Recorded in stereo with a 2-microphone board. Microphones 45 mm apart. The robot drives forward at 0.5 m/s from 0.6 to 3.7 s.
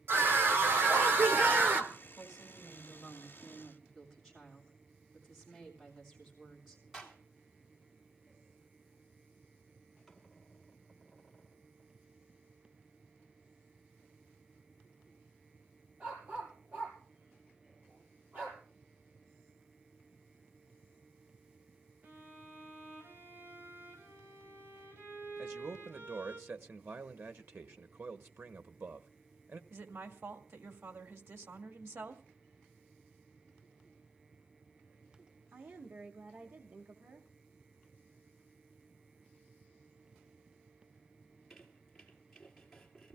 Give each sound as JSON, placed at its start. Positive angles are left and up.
{"t": 0.1, "sound": "a scream", "side_deg": -60, "distance_m": 3.5}
{"t": 2.1, "sound": "a woman speaking", "side_deg": -20, "distance_m": 5.5}
{"t": 6.9, "sound": "a clap", "side_deg": -10, "distance_m": 3.5}
{"t": 10.1, "sound": "a squeak", "side_deg": -5, "distance_m": 1.5}
{"t": 16.0, "sound": "a dog barking", "side_deg": -45, "distance_m": 8.0}
{"t": 22.0, "sound": "a violin", "side_deg": -85, "distance_m": 8.5}
{"t": 25.4, "sound": "a man speaking", "side_deg": -65, "distance_m": 1.0}
{"t": 29.7, "sound": "a woman speaking", "side_deg": -80, "distance_m": 2.0}
{"t": 35.5, "sound": "a woman speaking", "side_deg": -75, "distance_m": 1.9}
{"t": 41.3, "sound": "a squeak", "side_deg": -10, "distance_m": 5.0}